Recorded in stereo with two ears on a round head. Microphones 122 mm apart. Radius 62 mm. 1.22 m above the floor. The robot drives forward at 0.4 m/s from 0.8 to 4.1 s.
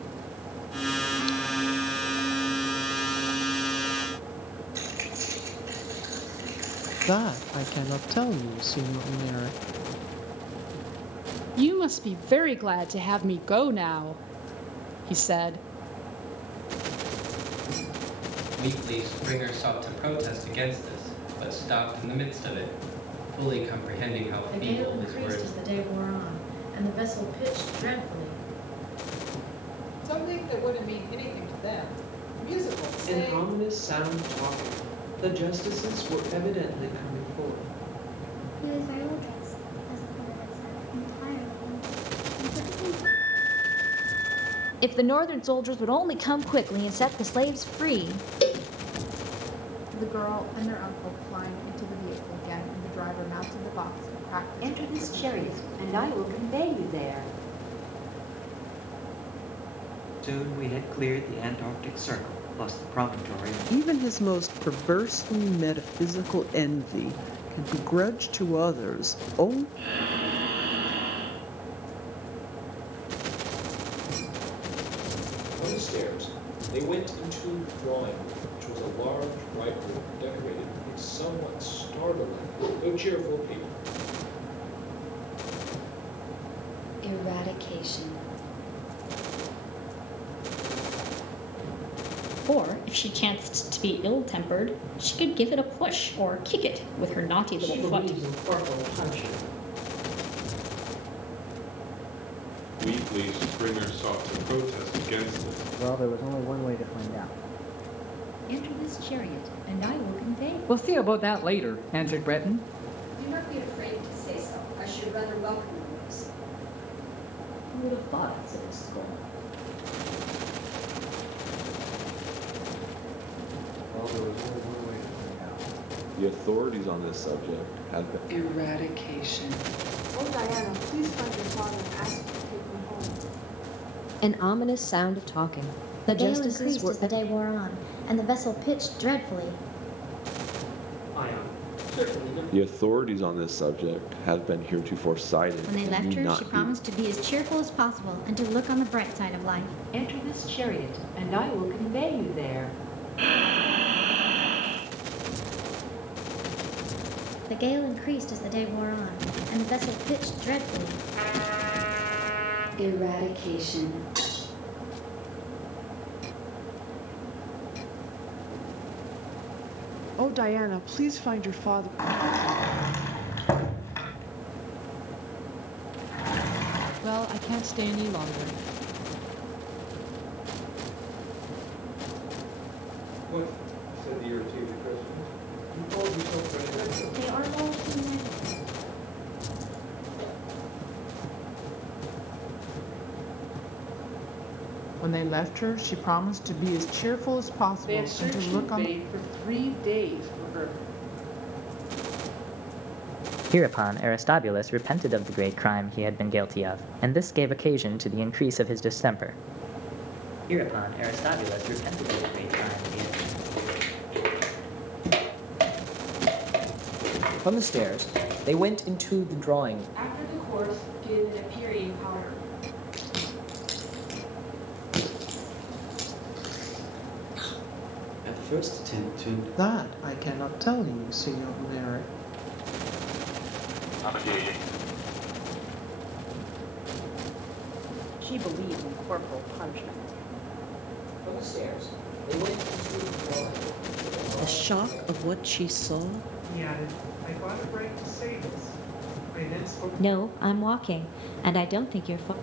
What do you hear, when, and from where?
4.8 s keys jangling: 20° right (ahead or behind), 2.5 m
7.1 s a woman speaking: 35° left (ahead or behind), 0.6 m
11.6 s a woman speaking: 40° right (ahead or behind), 0.6 m
18.6 s a man speaking: 80° right, 7.5 m
24.5 s a woman speaking: 80° right, 5.5 m
30.1 s a woman speaking: 40° left (ahead or behind), 4 m
33.1 s a woman speaking: 50° right (ahead or behind), 5 m
38.6 s a woman speaking: 20° left (ahead or behind), 3 m
43.0 s a flute: 15° left (ahead or behind), 0.6 m
44.8 s a woman speaking: 30° left (ahead or behind), 0.8 m
48.4 s a cowbell: 40° left (ahead or behind), 1.3 m
49.9 s a woman speaking: 25° left (ahead or behind), 1.7 m
54.6 s a woman speaking: 20° right (ahead or behind), 3 m
60.2 s a man speaking: 10° left (ahead or behind), 3 m
63.7 s a woman speaking: 20° left (ahead or behind), 0.6 m
69.8 s breathing: 75° right (ahead or behind), 5 m
75.6 s a man speaking: 60° left (ahead or behind), 4.5 m
82.6 s a whoosh: 35° left (ahead or behind), 2.5 m
87.0 s a woman speaking: 40° left (ahead or behind), 2.5 m
92.5 s a woman speaking: 45° left (ahead or behind), 1.8 m
97.6 s a woman speaking: 45° right (ahead or behind), 5.5 m
102.8 s a man speaking: 50° right (ahead or behind), 3.5 m
105.8 s a man speaking: 20° left (ahead or behind), 0.9 m
108.5 s a woman speaking: 75° left (ahead or behind), 1.9 m
110.7 s a man speaking: 15° left (ahead or behind), 1.2 m
113.2 s a woman speaking: 30° right (ahead or behind), 8.5 m
117.7 s a man speaking: 45° left (ahead or behind), 1.8 m
123.9 s a man speaking: 25° right (ahead or behind), 7.5 m
126.2 s a man speaking: 55° right (ahead or behind), 2 m
128.3 s a woman speaking: 70° left (ahead or behind), 2.5 m
130.2 s a woman speaking: 20° right (ahead or behind), 3.5 m
134.2 s a woman speaking: 30° left (ahead or behind), 0.8 m
136.1 s a woman speaking: 25° left (ahead or behind), 1.9 m
141.1 s a man speaking: 40° left (ahead or behind), 4 m
142.5 s a man speaking: 55° right (ahead or behind), 1.0 m
145.7 s a woman speaking: 60° right (ahead or behind), 1.8 m
149.9 s a woman speaking: 10° left (ahead or behind), 4 m
153.2 s breathing: 55° right (ahead or behind), 0.5 m
157.5 s a woman speaking: 55° left (ahead or behind), 2 m
161.2 s a trumpet: 85° right, 5 m
162.8 s a woman speaking: 45° right (ahead or behind), 2.5 m
164.2 s breaking glass: 30° right (ahead or behind), 9.5 m
170.2 s a woman speaking: 65° right (ahead or behind), 0.8 m
172.0 s a sliding door: 20° left (ahead or behind), 2.5 m
177.0 s a woman speaking: 30° right (ahead or behind), 0.9 m
183.3 s a man speaking: 55° right (ahead or behind), 5.5 m
187.2 s a woman speaking: 40° right (ahead or behind), 3 m
190.2 s a whoosh: 20° right (ahead or behind), 6.5 m
195.0 s a woman speaking: 25° left (ahead or behind), 1.0 m
197.9 s a woman speaking: 35° right (ahead or behind), 2.5 m
203.5 s a man speaking: 20° right (ahead or behind), 0.5 m
210.5 s a man speaking: 60° right (ahead or behind), 3 m
212.1 s a rattle: 65° right (ahead or behind), 3 m
217.4 s a man speaking: 20° right (ahead or behind), 1.1 m
219.9 s a woman speaking: 35° right (ahead or behind), 8.5 m
222.9 s chewing: 5° right (ahead or behind), 5.5 m
228.2 s a man speaking: 50° right (ahead or behind), 4.5 m
229.6 s a woman speaking: 30° left (ahead or behind), 1.8 m
234.0 s a man speaking: 30° left (ahead or behind), 1.1 m
238.2 s a woman speaking: 15° right (ahead or behind), 2.0 m
241.2 s a man speaking: 40° right (ahead or behind), 4.5 m
244.4 s a woman speaking: 60° right (ahead or behind), 0.9 m
246.4 s a woman speaking: 20° left (ahead or behind), 5 m
250.0 s a woman speaking: 40° left (ahead or behind), 1.0 m